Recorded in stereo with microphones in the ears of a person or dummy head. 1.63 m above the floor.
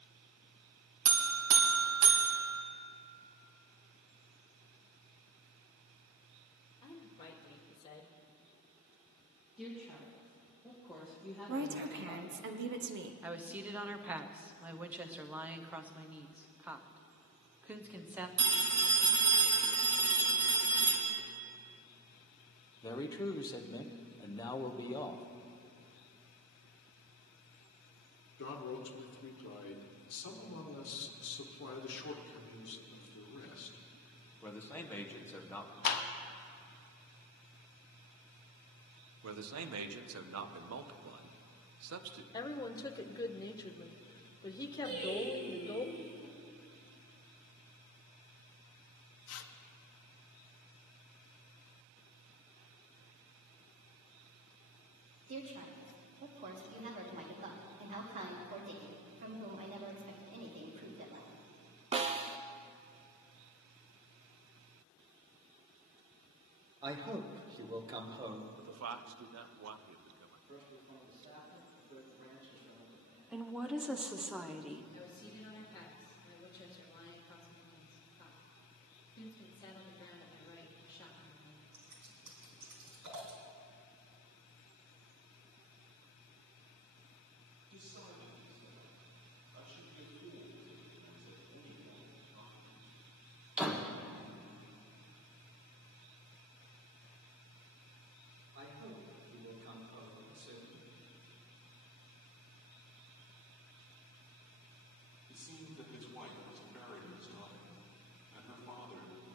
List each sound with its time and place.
1.1 s a buzzer: 65° right (ahead or behind), 1.2 m
6.8 s a woman speaking: 30° left (ahead or behind), 1.3 m
9.6 s a woman speaking: 5° left (ahead or behind), 1.6 m
11.5 s a woman speaking: 60° right (ahead or behind), 0.7 m
13.2 s a woman speaking: 10° right (ahead or behind), 0.6 m
18.4 s a phone ringing: 55° right (ahead or behind), 1.3 m
22.8 s a man speaking: 20° left (ahead or behind), 0.7 m
28.4 s a man speaking: 60° left (ahead or behind), 1.2 m
34.4 s a man speaking: 15° left (ahead or behind), 1.0 m
35.8 s a clap: 45° left (ahead or behind), 1.1 m
39.2 s a man speaking: 80° right, 0.8 m
42.3 s a woman speaking: 20° left (ahead or behind), 0.8 m
44.9 s singing: 85° right, 5 m
49.3 s tearing paper: 65° left (ahead or behind), 0.8 m
55.3 s a woman speaking: 40° right (ahead or behind), 1.4 m
61.9 s a snare drum: 35° right (ahead or behind), 0.5 m
66.8 s a man speaking: 20° right (ahead or behind), 1.1 m
68.6 s a man speaking: 80° right, 0.6 m
70.5 s a man speaking: 45° right (ahead or behind), 4 m
73.3 s a woman speaking: 5° right (ahead or behind), 0.6 m
74.9 s a woman speaking: 25° left (ahead or behind), 1.6 m
81.7 s scissors: 60° right (ahead or behind), 3.5 m
87.7 s a man speaking: 60° right (ahead or behind), 2.5 m
93.6 s a door slam: 5° right (ahead or behind), 1.3 m
98.5 s a man speaking: 65° right (ahead or behind), 2 m
105.3 s a man speaking: 5° right (ahead or behind), 3.5 m